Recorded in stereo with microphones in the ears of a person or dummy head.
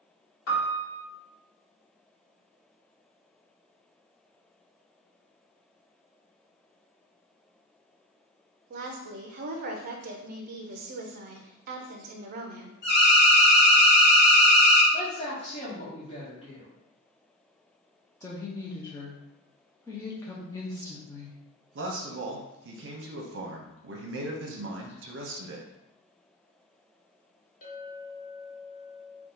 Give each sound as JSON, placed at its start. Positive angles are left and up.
{"t": 0.5, "sound": "a piano", "side_deg": 80, "distance_m": 1.2}
{"t": 8.7, "sound": "a woman speaking", "side_deg": -50, "distance_m": 0.5}
{"t": 12.8, "sound": "an alarm", "side_deg": 40, "distance_m": 1.4}
{"t": 14.9, "sound": "a woman speaking", "side_deg": 30, "distance_m": 1.3}
{"t": 18.2, "sound": "a woman speaking", "side_deg": 15, "distance_m": 0.6}
{"t": 21.8, "sound": "a man speaking", "side_deg": -65, "distance_m": 0.7}
{"t": 27.6, "sound": "a clink", "side_deg": 50, "distance_m": 1.1}